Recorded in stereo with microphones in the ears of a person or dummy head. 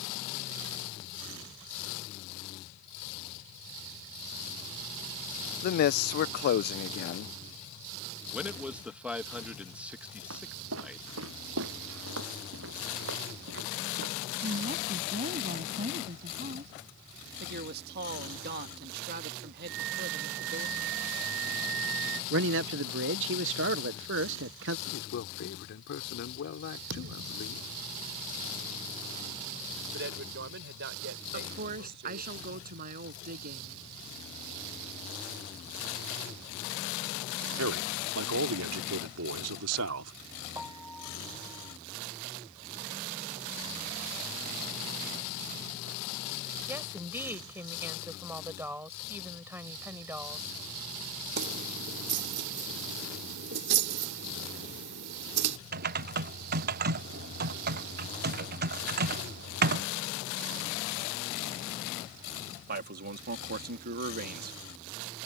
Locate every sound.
5.6 s a man speaking: 55° left (ahead or behind)
8.3 s a man speaking: 5° right (ahead or behind)
10.3 s footsteps: 80° right; by 14.2 s 60° right (ahead or behind)
14.4 s a woman speaking: 40° right (ahead or behind)
17.3 s a man speaking: 55° right (ahead or behind)
19.7 s a flute: 70° right (ahead or behind)
22.3 s a man speaking: 65° right (ahead or behind)
24.9 s a man speaking: 60° left (ahead or behind)
26.9 s a thud: 70° right (ahead or behind)
29.9 s a man speaking: 60° right (ahead or behind)
31.3 s a woman speaking: 45° right (ahead or behind)
37.6 s a man speaking: 80° right
40.5 s a piano: 25° right (ahead or behind)
46.7 s a woman speaking: 10° right (ahead or behind)
51.4 s keys jangling: 65° right (ahead or behind)
55.7 s typing on a keyboard: 45° right (ahead or behind)
62.7 s a man speaking: 50° right (ahead or behind)